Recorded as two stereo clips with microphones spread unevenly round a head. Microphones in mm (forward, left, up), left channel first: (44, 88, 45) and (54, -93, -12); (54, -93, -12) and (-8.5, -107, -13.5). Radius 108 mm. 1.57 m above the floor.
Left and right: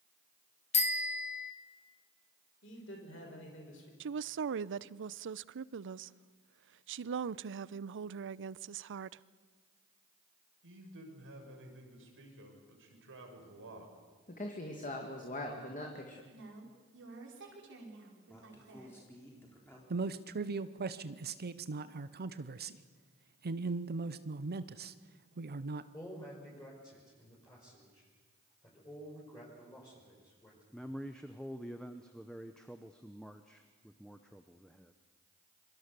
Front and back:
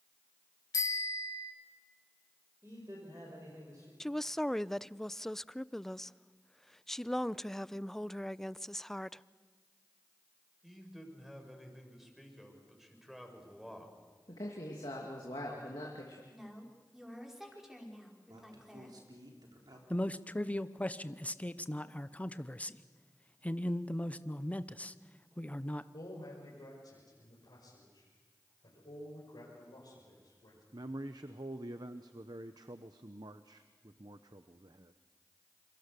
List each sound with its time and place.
0.7 s a bicycle bell: 45° left, 2 m
2.6 s a man speaking: 125° left, 5 m
4.0 s a woman speaking: 70° right, 0.6 m
10.6 s a man speaking: 80° right, 7 m
14.3 s a man speaking: 50° left, 2.5 m
16.3 s a woman speaking: 85° right, 5.5 m
18.3 s a man speaking: 170° left, 4 m
19.9 s a man speaking: 55° right, 0.9 m
25.9 s a man speaking: 25° left, 6 m
30.7 s a man speaking: 175° left, 0.7 m